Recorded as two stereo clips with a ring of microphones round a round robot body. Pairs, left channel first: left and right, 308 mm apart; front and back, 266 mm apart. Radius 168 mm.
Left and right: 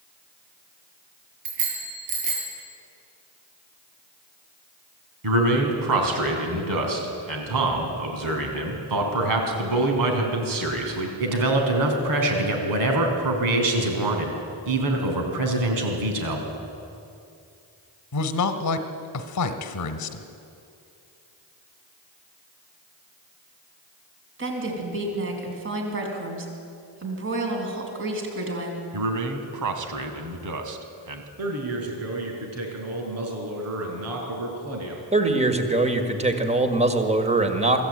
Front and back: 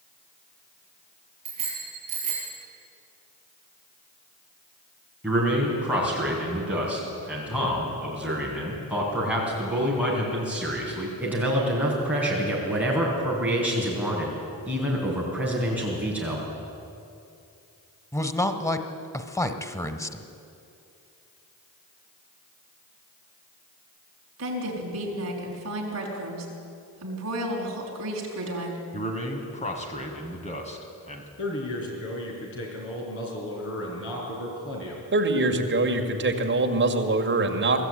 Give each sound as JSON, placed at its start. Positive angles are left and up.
{"t": 1.4, "sound": "a bicycle bell", "azimuth_deg": -105, "distance_m": 5.0}
{"t": 5.2, "sound": "a man speaking", "azimuth_deg": -95, "distance_m": 4.0}
{"t": 11.2, "sound": "a man speaking", "azimuth_deg": -95, "distance_m": 4.0}
{"t": 18.1, "sound": "a man speaking", "azimuth_deg": 75, "distance_m": 1.6}
{"t": 24.4, "sound": "a woman speaking", "azimuth_deg": -140, "distance_m": 4.0}
{"t": 28.9, "sound": "a man speaking", "azimuth_deg": -65, "distance_m": 2.5}
{"t": 31.4, "sound": "a man speaking", "azimuth_deg": -50, "distance_m": 5.0}
{"t": 35.1, "sound": "a man speaking", "azimuth_deg": -150, "distance_m": 1.9}